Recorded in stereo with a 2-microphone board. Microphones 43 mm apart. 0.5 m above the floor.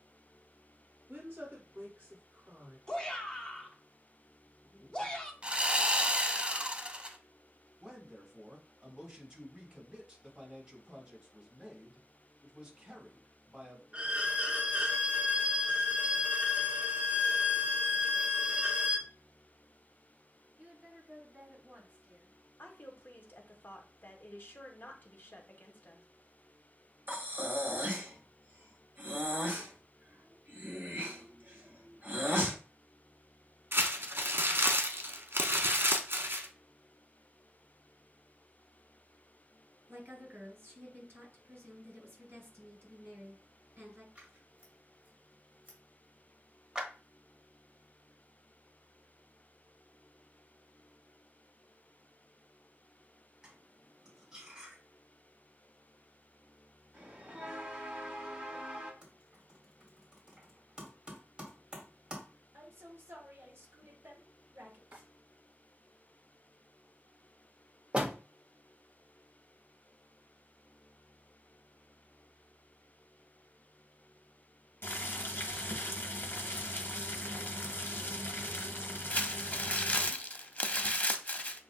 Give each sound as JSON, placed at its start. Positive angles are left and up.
{"t": 1.1, "sound": "a woman speaking", "side_deg": -45, "distance_m": 3.0}
{"t": 2.9, "sound": "a shout", "side_deg": 15, "distance_m": 1.1}
{"t": 5.4, "sound": "sawing", "side_deg": -25, "distance_m": 0.7}
{"t": 7.8, "sound": "a man speaking", "side_deg": -20, "distance_m": 2.5}
{"t": 13.9, "sound": "a violin", "side_deg": -30, "distance_m": 1.1}
{"t": 20.6, "sound": "a woman speaking", "side_deg": -40, "distance_m": 1.4}
{"t": 22.6, "sound": "a woman speaking", "side_deg": 50, "distance_m": 1.0}
{"t": 27.1, "sound": "breathing", "side_deg": -50, "distance_m": 2.0}
{"t": 33.7, "sound": "crumpling", "side_deg": -65, "distance_m": 0.9}
{"t": 39.9, "sound": "a woman speaking", "side_deg": -60, "distance_m": 3.5}
{"t": 44.1, "sound": "scissors", "side_deg": -40, "distance_m": 3.5}
{"t": 46.8, "sound": "a clap", "side_deg": -20, "distance_m": 1.4}
{"t": 53.4, "sound": "cutlery clinking", "side_deg": -15, "distance_m": 2.0}
{"t": 56.9, "sound": "a bell", "side_deg": -30, "distance_m": 2.5}
{"t": 59.0, "sound": "typing on a keyboard", "side_deg": -25, "distance_m": 2.0}
{"t": 62.5, "sound": "a woman speaking", "side_deg": -65, "distance_m": 3.0}
{"t": 64.9, "sound": "a drawer", "side_deg": -35, "distance_m": 1.9}
{"t": 67.9, "sound": "a door slam", "side_deg": -30, "distance_m": 1.0}
{"t": 74.8, "sound": "boiling", "side_deg": 60, "distance_m": 1.0}
{"t": 79.1, "sound": "crumpling", "side_deg": 40, "distance_m": 0.6}